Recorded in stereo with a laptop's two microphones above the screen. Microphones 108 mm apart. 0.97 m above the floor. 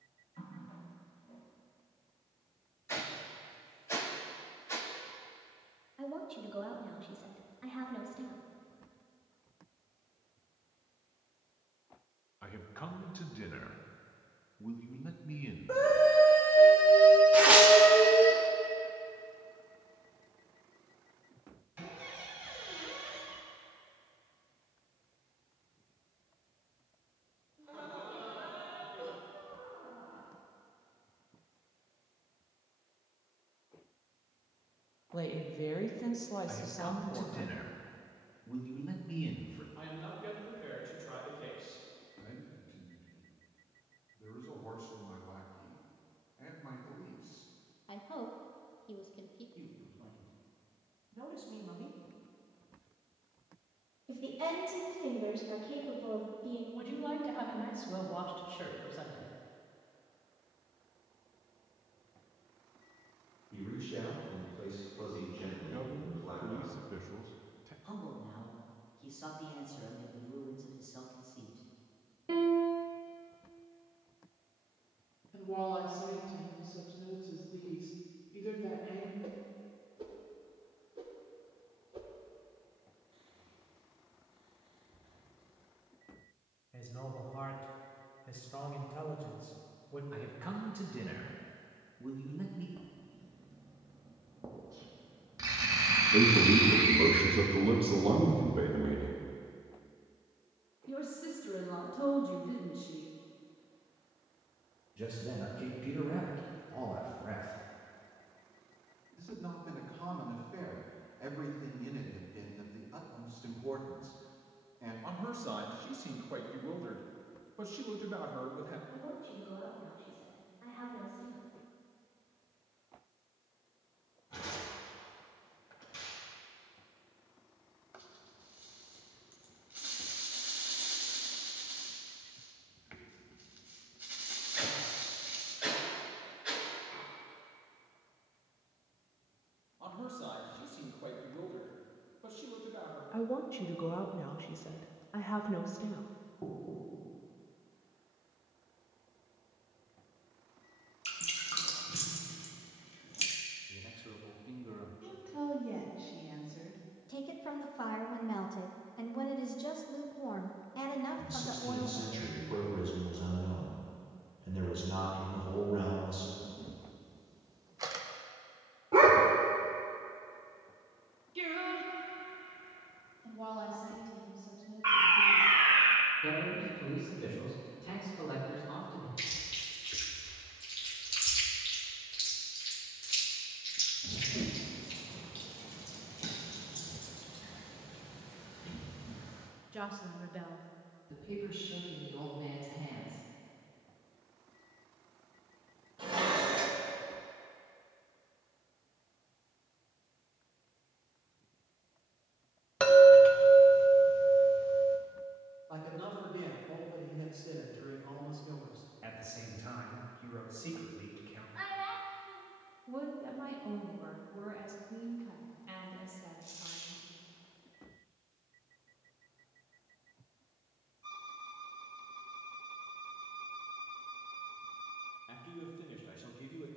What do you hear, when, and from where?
0.4 s a running tap: 70° left (ahead or behind), 0.9 m
2.9 s a whoosh: 25° left (ahead or behind), 0.9 m
6.0 s a woman speaking: 5° right (ahead or behind), 1.5 m
12.4 s a man speaking: 15° left (ahead or behind), 0.7 m
15.7 s a scream: 25° left (ahead or behind), 1.8 m
17.3 s tearing paper: 15° right (ahead or behind), 0.6 m
21.8 s a squeak: 20° right (ahead or behind), 2.5 m
27.6 s laughter: 20° right (ahead or behind), 1.8 m
29.3 s a squeak: 75° right (ahead or behind), 1.4 m
35.1 s a woman speaking: 35° left (ahead or behind), 0.7 m
36.5 s a man speaking: 10° left (ahead or behind), 0.9 m
39.8 s a woman speaking: 5° left (ahead or behind), 2.5 m
42.2 s a man speaking: 25° left (ahead or behind), 1.4 m
47.9 s a woman speaking: 55° left (ahead or behind), 0.7 m
49.5 s a man speaking: 65° right (ahead or behind), 1.4 m
54.1 s a woman speaking: 60° right (ahead or behind), 1.8 m
56.7 s a woman speaking: 15° left (ahead or behind), 2.5 m
63.5 s a man speaking: 10° left (ahead or behind), 2.5 m
65.7 s a man speaking: 30° right (ahead or behind), 0.6 m
67.8 s a man speaking: 10° left (ahead or behind), 1.4 m
72.3 s a piano: 50° right (ahead or behind), 1.1 m
75.3 s a woman speaking: 45° left (ahead or behind), 1.2 m
79.2 s a whoosh: 55° right (ahead or behind), 1.1 m
83.1 s whispering: 60° right (ahead or behind), 0.9 m
86.7 s a man speaking: 15° left (ahead or behind), 1.7 m
90.1 s a man speaking: 20° right (ahead or behind), 0.6 m
92.8 s writing: 35° right (ahead or behind), 0.9 m
96.1 s a man speaking: 60° right (ahead or behind), 0.9 m
100.9 s a woman speaking: 60° left (ahead or behind), 1.4 m
105.0 s a man speaking: 15° right (ahead or behind), 0.7 m
109.2 s a man speaking: 30° right (ahead or behind), 1.8 m
115.0 s a man speaking: 30° right (ahead or behind), 1.1 m
118.9 s a woman speaking: 30° left (ahead or behind), 2.5 m
124.3 s tearing paper: 40° left (ahead or behind), 2.5 m
127.9 s a rattle: 15° right (ahead or behind), 1.0 m
134.6 s a whoosh: 10° right (ahead or behind), 2.5 m
136.9 s a piano: 25° left (ahead or behind), 2.5 m
139.8 s a man speaking: 75° right (ahead or behind), 1.4 m
143.1 s a woman speaking: 25° left (ahead or behind), 0.5 m
146.4 s knocking: 45° left (ahead or behind), 1.0 m
151.1 s dripping: 75° left (ahead or behind), 0.7 m
153.7 s a man speaking: 45° right (ahead or behind), 1.0 m
155.0 s a woman speaking: 15° right (ahead or behind), 1.1 m
157.1 s a woman speaking: 40° left (ahead or behind), 0.6 m
161.2 s a man speaking: 70° right (ahead or behind), 2.5 m
166.4 s a camera shutter: 35° right (ahead or behind), 0.6 m
168.9 s a dog barking: 55° right (ahead or behind), 1.2 m
171.3 s singing: 70° right (ahead or behind), 0.6 m
173.2 s a woman speaking: 50° right (ahead or behind), 1.9 m
174.8 s a fire alarm: 35° right (ahead or behind), 1.9 m
176.2 s a man speaking: 50° left (ahead or behind), 2.5 m
179.2 s chewing: 55° left (ahead or behind), 2.5 m
184.0 s running footsteps: centre (ahead or behind), 2.5 m; by 189.5 s 60° left (ahead or behind), 2.5 m
189.7 s a woman speaking: 15° right (ahead or behind), 0.5 m
191.1 s a woman speaking: 50° right (ahead or behind), 2.0 m
196.0 s dishes clattering: 50° right (ahead or behind), 0.6 m
202.8 s a chime: 10° left (ahead or behind), 0.8 m
205.7 s a man speaking: 50° right (ahead or behind), 2.5 m
209.0 s a man speaking: 30° right (ahead or behind), 2 m
211.6 s a child speaking: 10° right (ahead or behind), 1.4 m
212.9 s a woman speaking: 25° right (ahead or behind), 1.0 m
216.4 s a dropped coin: 30° left (ahead or behind), 1.3 m
221.0 s a violin: 40° right (ahead or behind), 0.5 m
225.3 s a man speaking: 50° left (ahead or behind), 1.0 m